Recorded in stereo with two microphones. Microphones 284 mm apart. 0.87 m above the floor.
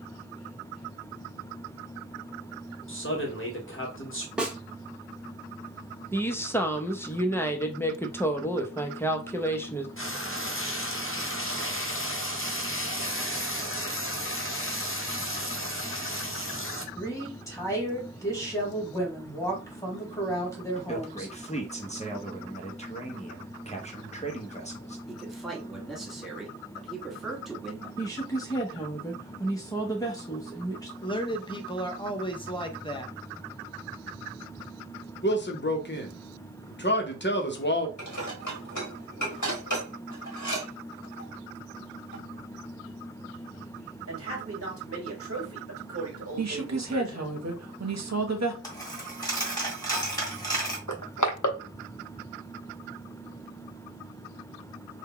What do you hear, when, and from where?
2.9 s a man speaking: 45° left (ahead or behind), 1.2 m
4.4 s a snare drum: 5° right (ahead or behind), 0.9 m
6.1 s a woman speaking: 10° left (ahead or behind), 0.6 m
10.0 s frying: 45° left (ahead or behind), 0.6 m
16.9 s a woman speaking: 10° left (ahead or behind), 1.6 m
20.8 s a man speaking: 25° left (ahead or behind), 0.9 m
25.1 s a man speaking: centre (ahead or behind), 1.4 m
28.0 s a woman speaking: 10° left (ahead or behind), 0.6 m
31.0 s a man speaking: 15° left (ahead or behind), 0.7 m
35.2 s a man speaking: 35° left (ahead or behind), 0.7 m
38.0 s dishes clattering: 75° left (ahead or behind), 1.3 m
44.1 s a man speaking: 50° right (ahead or behind), 1.7 m
46.4 s a woman speaking: 60° right (ahead or behind), 0.8 m
48.6 s a dropped coin: 10° left (ahead or behind), 1.2 m
50.9 s crushing: 80° left, 0.7 m